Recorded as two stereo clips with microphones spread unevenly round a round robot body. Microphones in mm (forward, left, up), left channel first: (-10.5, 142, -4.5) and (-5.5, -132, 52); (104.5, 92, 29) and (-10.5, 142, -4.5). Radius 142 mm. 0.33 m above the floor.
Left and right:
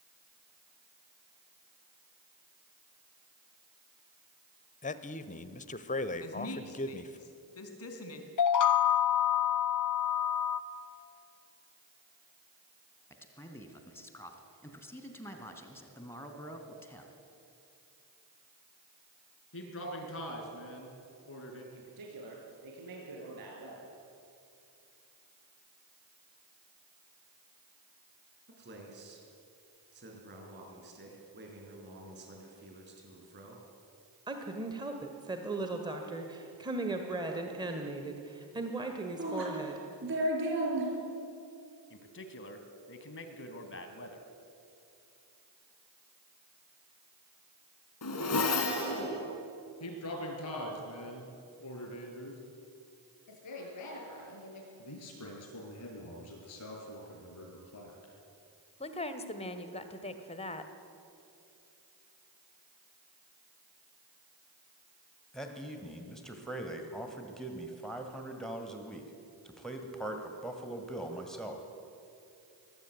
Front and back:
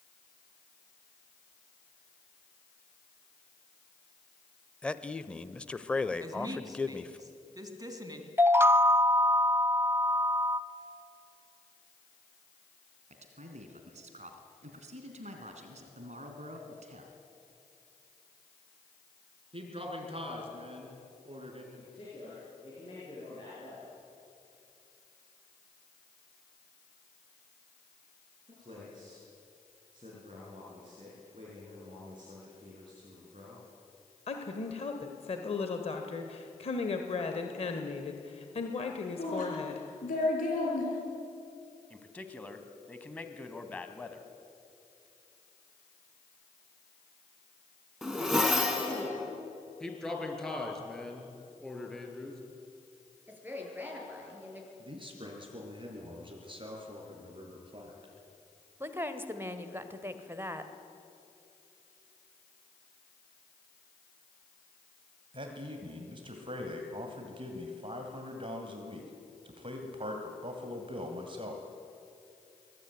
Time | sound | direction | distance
4.8 | a man speaking | 70° left | 1.1 m
6.2 | a woman speaking | 105° left | 3.5 m
8.4 | a chime | 85° left | 1.0 m
13.1 | a man speaking | 170° left | 2.5 m
19.5 | a man speaking | 125° left | 5 m
21.7 | a man speaking | 95° right | 8.5 m
28.5 | a man speaking | 140° right | 6 m
34.3 | a woman speaking | 10° right | 1.8 m
39.2 | a woman speaking | 40° right | 6 m
41.9 | a man speaking | 60° left | 2.5 m
48.0 | a zipper | 75° left | 4 m
49.8 | a man speaking | 65° left | 5 m
53.3 | a woman speaking | 85° left | 8 m
54.8 | a man speaking | 115° left | 5 m
58.8 | a woman speaking | 120° left | 1.7 m
65.3 | a man speaking | 170° left | 2 m